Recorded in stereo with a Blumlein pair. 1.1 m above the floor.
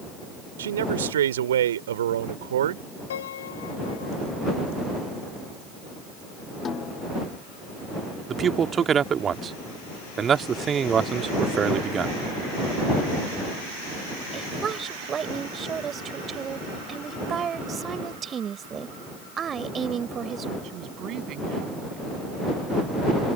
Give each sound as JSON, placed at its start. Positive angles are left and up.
{"t": 0.6, "sound": "a man speaking", "azimuth_deg": -60}
{"t": 3.1, "sound": "a piano", "azimuth_deg": 60}
{"t": 6.7, "sound": "a snare drum", "azimuth_deg": 20}
{"t": 8.3, "sound": "a man speaking", "azimuth_deg": -20}
{"t": 14.3, "sound": "a woman speaking", "azimuth_deg": -25}
{"t": 20.6, "sound": "a woman speaking", "azimuth_deg": -30}